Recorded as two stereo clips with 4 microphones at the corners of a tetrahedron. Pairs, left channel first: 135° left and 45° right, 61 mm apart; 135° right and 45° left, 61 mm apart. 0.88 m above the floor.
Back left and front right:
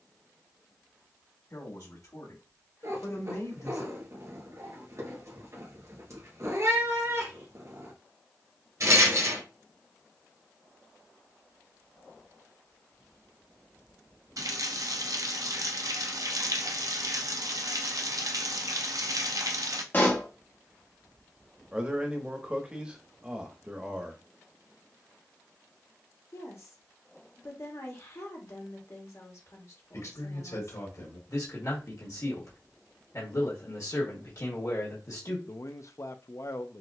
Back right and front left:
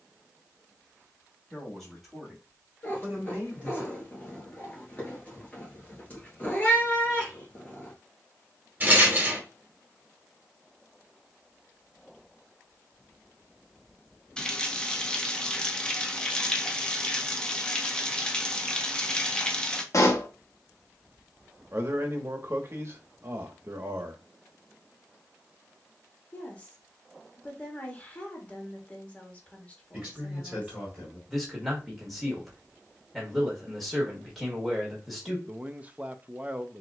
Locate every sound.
1.5 s a man speaking: 150° left, 2 m; by 3.8 s 115° left, 3 m
2.8 s a cat meowing: 75° right, 1.8 m
8.8 s a rattle: 15° right, 1.1 m
14.4 s a running tap: 60° right, 0.7 m
19.9 s a pop: 170° right, 1.1 m
21.7 s a man speaking: 20° left, 0.9 m
26.3 s a woman speaking: 160° left, 1.7 m
29.9 s a man speaking: 125° left, 2.5 m
31.3 s a man speaking: 135° left, 1.6 m
35.5 s a man speaking: 110° left, 0.5 m